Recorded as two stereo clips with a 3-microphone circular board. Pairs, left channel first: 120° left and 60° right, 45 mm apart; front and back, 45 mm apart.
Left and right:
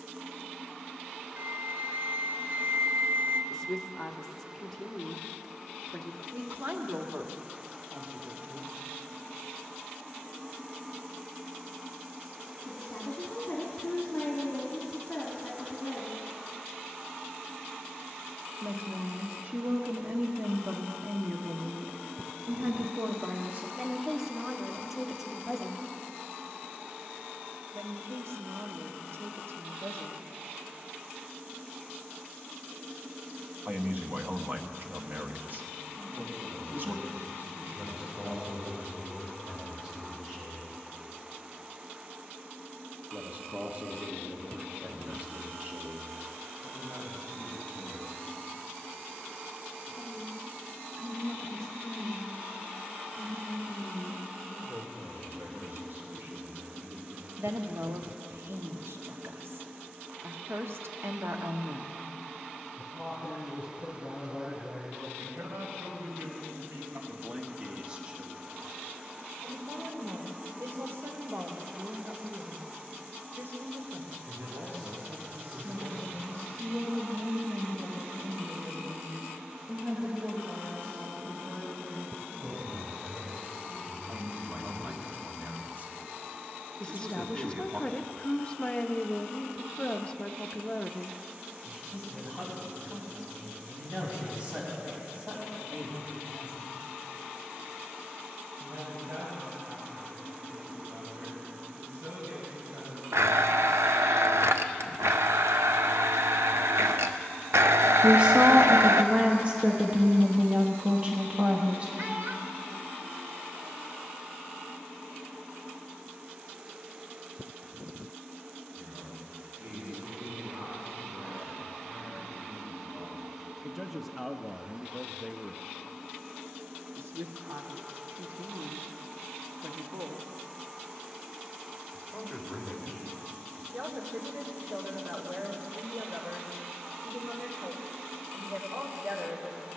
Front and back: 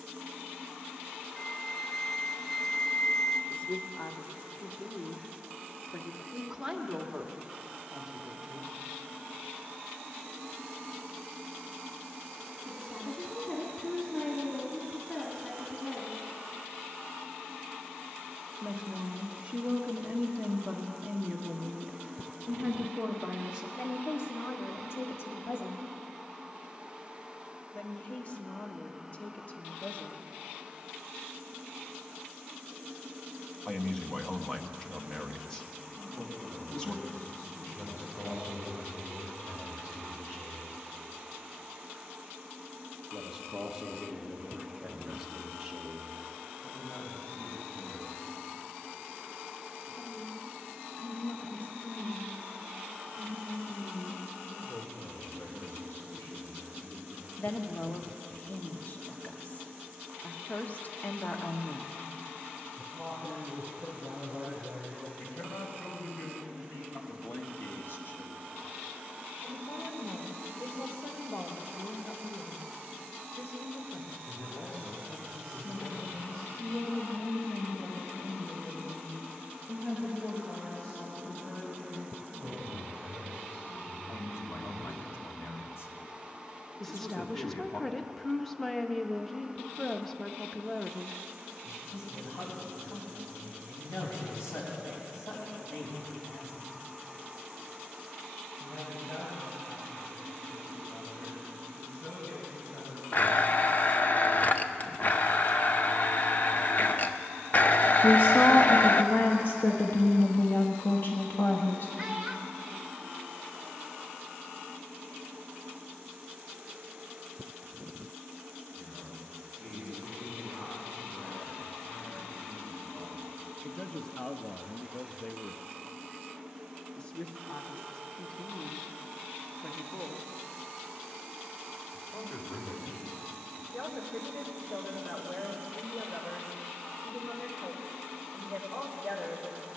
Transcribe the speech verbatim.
Swiss artist Fujimi specifically climbed over onto the roof. This establishment proves my ability to serve such as way. McNally, she welcomed anything but an amiable mood. We had to fortify ourselves. Then hasten onward and take it to your bosom. Then hasten onward and take it to your bosom. I am using my own life of Marius. This one. Let us cross over the river and rest in the shade. I do not explain. I do not mean. Then a glow of pain struck us. Our thirst and our unknown. The coffin was put down by the head. You cannot show the difference of the blank gaze show. And the following morning, they saw seven bodies rolling up the river. This fingerprint is the last of the you welcomed anything but an amiable mood. We had to fortify ourselves with courage. I am using my own life of Marius. This establishes my credit, proves my amiability, and confirms my popularity. This is the height of the company. No, she is such a such a lady. We saw at a glance that the doom of the unfortunate artist. The judges outlined what they were. The Swiss artist continued. twenty-four. He also quizzed his children about wearing Indian rubbers, keeping on their coats, and began altogether as if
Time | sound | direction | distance
1.4 | a flute | 80° right | 0.9 m
3.5 | a woman speaking | 45° left | 1.3 m
6.3 | a woman speaking | 105° right | 1.5 m
12.7 | a woman speaking | 70° left | 1.8 m
18.6 | a woman speaking | 100° right | 1.1 m
23.8 | a woman speaking | 25° left | 1.5 m
27.7 | a woman speaking | 55° right | 1.1 m
33.6 | a man speaking | 65° right | 1.2 m
36.0 | a man speaking | 25° right | 5 m
37.8 | a man speaking | 30° left | 4 m
43.1 | a man speaking | 95° right | 1.2 m
46.6 | a man speaking | 55° right | 4 m
49.9 | a woman speaking | 45° left | 2 m
54.5 | a man speaking | 20° right | 3 m
57.4 | a woman speaking | 45° right | 1.1 m
62.8 | a man speaking | 60° left | 6.5 m
65.2 | a man speaking | 25° right | 3.5 m
67.1 | a man speaking | 5° left | 1.5 m
69.4 | a woman speaking | 30° right | 2.5 m
74.3 | a man speaking | 35° right | 2.5 m
75.6 | a woman speaking | 30° right | 4 m
82.2 | a man speaking | 30° left | 4 m
84.1 | a man speaking | 10° right | 1.6 m
86.8 | a woman speaking | 75° left | 0.7 m
91.7 | a man speaking | 5° left | 4.5 m
98.6 | a man speaking | 45° right | 6 m
103.1 | a blender | 50° right | 0.5 m
108.0 | a woman speaking | 5° right | 1.1 m
112.0 | a child speaking | 100° right | 1.4 m
118.8 | a man speaking | 40° right | 5.5 m
123.6 | a man speaking | 20° left | 0.5 m
127.0 | a woman speaking | 60° right | 1.3 m
131.9 | a man speaking | 30° left | 2.5 m
133.7 | a woman speaking | 40° right | 2.5 m